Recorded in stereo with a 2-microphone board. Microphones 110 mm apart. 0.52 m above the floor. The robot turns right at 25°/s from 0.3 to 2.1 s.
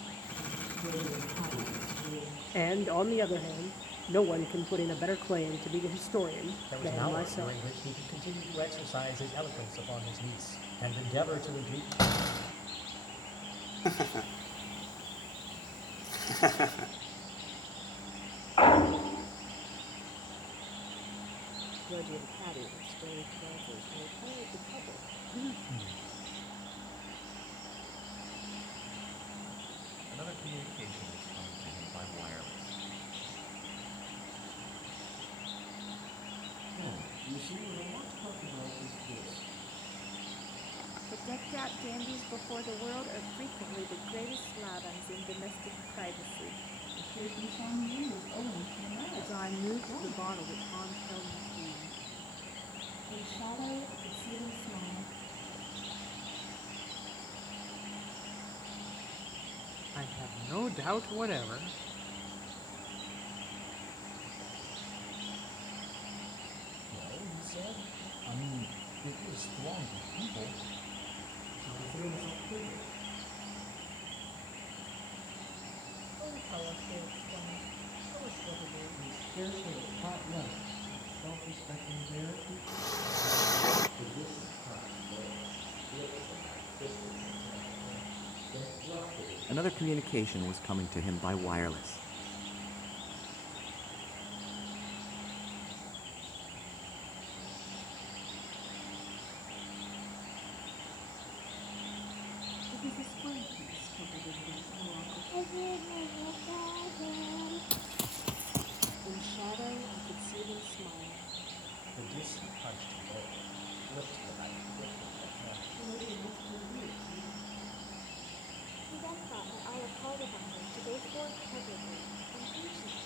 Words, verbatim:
And on the other hand, no one can put in a better claim to be the historian than myself. There was an hour during which he could continue to exercise his eloquence upon his niece and endeavor to reduce. Judging Patty with strange glances and told the couple. Another communication is coming to him by wireless. Oh, you see, what I want to talk about is this. The decked out dandies before the world are frequently the greatest slavans in domestic privacy. The John moved to the bottle that Tom held in his hand. A shadow of a concealing smile. I have no doubt whatever. Well, he said, I mean, it is thronged with people. So I feel myself privileged. Don't tell us they explain. Tell us what it is. There's scarcely a pot left. Self-respecting there people. For this time, another communication was coming to him by wireless.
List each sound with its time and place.
0.8 s a woman speaking: 80° right, 6 m; by 2.4 s 45° right, 6 m
2.5 s a man speaking: 30° left (ahead or behind), 0.9 m
6.7 s a man speaking: 40° left (ahead or behind), 3 m
11.9 s a door slam: 40° left (ahead or behind), 1.6 m
13.8 s laughter: 40° left (ahead or behind), 1.2 m
18.6 s a clunk: 60° left (ahead or behind), 0.8 m
21.9 s a woman speaking: 55° right (ahead or behind), 1.1 m
25.3 s breathing: 10° left (ahead or behind), 1.0 m
30.1 s a man speaking: 10° right (ahead or behind), 3.5 m
36.8 s a man speaking: 60° right (ahead or behind), 4.5 m
41.1 s a woman speaking: 15° left (ahead or behind), 0.9 m
47.0 s a woman speaking: 45° left (ahead or behind), 2.5 m
49.1 s a woman speaking: 30° left (ahead or behind), 0.9 m
53.1 s a woman speaking: 60° left (ahead or behind), 3 m
60.0 s a man speaking: 10° right (ahead or behind), 1.0 m
66.9 s a man speaking: 60° right (ahead or behind), 2.5 m
71.5 s a man speaking: 20° right (ahead or behind), 5.5 m
76.2 s a woman speaking: 60° right (ahead or behind), 2 m
79.0 s a woman speaking: 5° right (ahead or behind), 3.5 m
82.7 s a whoosh: 35° left (ahead or behind), 0.7 m
84.0 s a man speaking: 45° right (ahead or behind), 9.5 m
89.5 s a man speaking: 25° left (ahead or behind), 0.6 m
102.7 s a woman speaking: 45° left (ahead or behind), 5 m
105.3 s singing: 60° left (ahead or behind), 0.7 m
107.7 s running footsteps: 15° left (ahead or behind), 0.9 m; by 109.0 s 40° right (ahead or behind), 0.8 m
109.0 s a woman speaking: 45° right (ahead or behind), 1.0 m
112.0 s a man speaking: 65° right (ahead or behind), 3 m
115.7 s a woman speaking: 30° right (ahead or behind), 8 m
118.9 s a woman speaking: 40° left (ahead or behind), 1.9 m